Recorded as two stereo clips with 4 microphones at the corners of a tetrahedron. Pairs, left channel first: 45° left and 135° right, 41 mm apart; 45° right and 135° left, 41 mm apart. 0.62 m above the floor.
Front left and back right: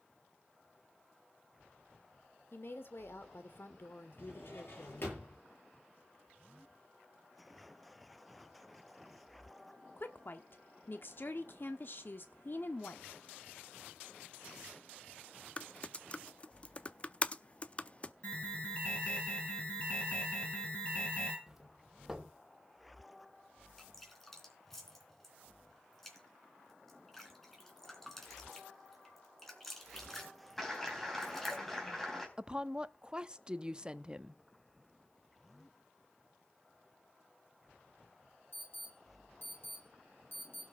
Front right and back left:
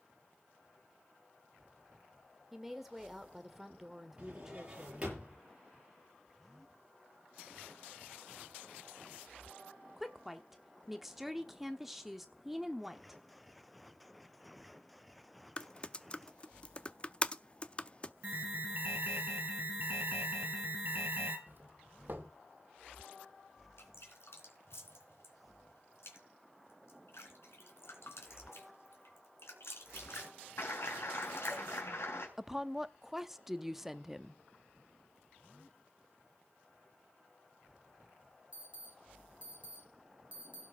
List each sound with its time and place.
2.5 s a woman speaking: 55° left, 1.9 m
4.2 s a drawer: 75° left, 7 m
10.0 s a woman speaking: 55° left, 1.1 m
15.6 s typing on a keyboard: straight ahead, 0.6 m
18.2 s an alarm: 90° left, 6.5 m
21.5 s a doorbell: 140° left, 2 m
23.8 s dripping: 40° right, 3 m
30.6 s a clap: 40° right, 4 m
32.4 s a woman speaking: 155° right, 0.6 m
38.5 s an alarm: 80° left, 9 m